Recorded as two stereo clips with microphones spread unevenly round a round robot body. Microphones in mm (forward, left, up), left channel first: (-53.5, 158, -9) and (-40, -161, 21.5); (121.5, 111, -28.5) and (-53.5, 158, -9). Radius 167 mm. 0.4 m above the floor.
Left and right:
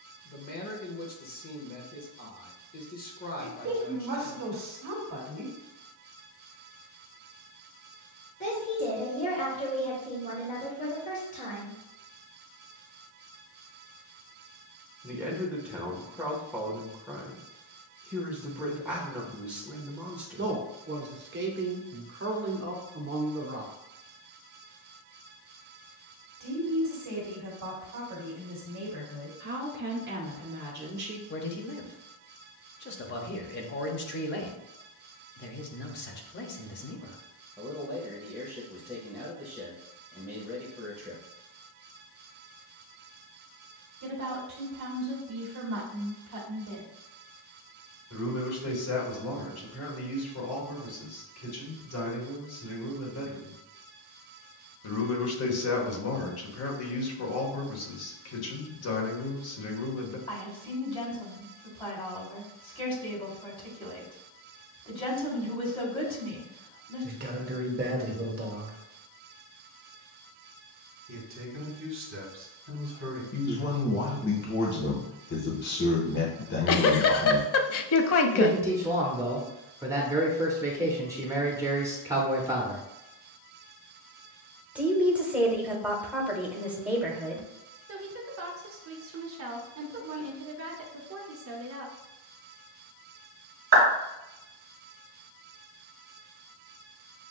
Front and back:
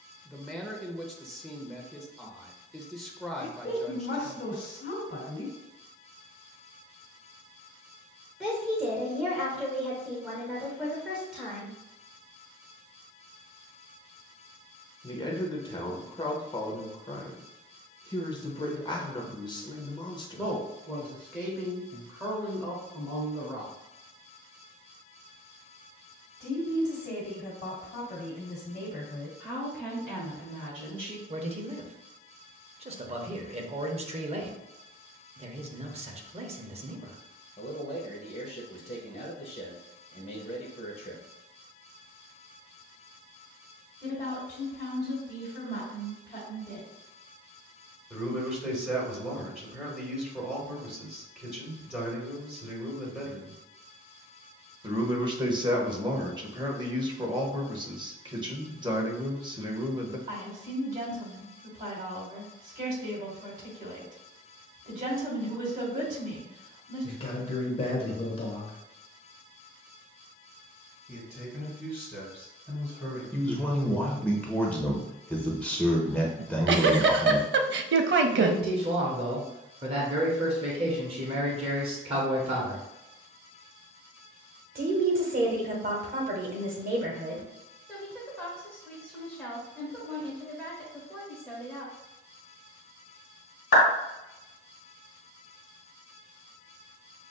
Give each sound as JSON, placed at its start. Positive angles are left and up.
{"t": 0.2, "sound": "a man speaking", "azimuth_deg": 65, "distance_m": 1.1}
{"t": 3.4, "sound": "a woman speaking", "azimuth_deg": -50, "distance_m": 1.7}
{"t": 8.4, "sound": "a woman speaking", "azimuth_deg": 70, "distance_m": 1.4}
{"t": 15.0, "sound": "a man speaking", "azimuth_deg": 5, "distance_m": 0.9}
{"t": 20.4, "sound": "a man speaking", "azimuth_deg": -110, "distance_m": 0.8}
{"t": 26.4, "sound": "a woman speaking", "azimuth_deg": -55, "distance_m": 1.9}
{"t": 29.4, "sound": "a woman speaking", "azimuth_deg": -115, "distance_m": 0.8}
{"t": 31.3, "sound": "a man speaking", "azimuth_deg": 120, "distance_m": 1.0}
{"t": 37.6, "sound": "a man speaking", "azimuth_deg": 5, "distance_m": 1.0}
{"t": 44.0, "sound": "a woman speaking", "azimuth_deg": -80, "distance_m": 1.8}
{"t": 48.1, "sound": "a man speaking", "azimuth_deg": 75, "distance_m": 2.0}
{"t": 54.8, "sound": "a man speaking", "azimuth_deg": 100, "distance_m": 1.2}
{"t": 60.3, "sound": "a woman speaking", "azimuth_deg": 150, "distance_m": 1.6}
{"t": 67.0, "sound": "a man speaking", "azimuth_deg": -35, "distance_m": 0.9}
{"t": 71.1, "sound": "a man speaking", "azimuth_deg": -105, "distance_m": 1.6}
{"t": 73.3, "sound": "a man speaking", "azimuth_deg": 60, "distance_m": 1.0}
{"t": 76.4, "sound": "a giggle", "azimuth_deg": 140, "distance_m": 0.6}
{"t": 78.3, "sound": "a man speaking", "azimuth_deg": -170, "distance_m": 0.8}
{"t": 84.8, "sound": "a woman speaking", "azimuth_deg": 180, "distance_m": 1.0}
{"t": 87.9, "sound": "a woman speaking", "azimuth_deg": -90, "distance_m": 0.9}
{"t": 93.7, "sound": "a clap", "azimuth_deg": -30, "distance_m": 2.0}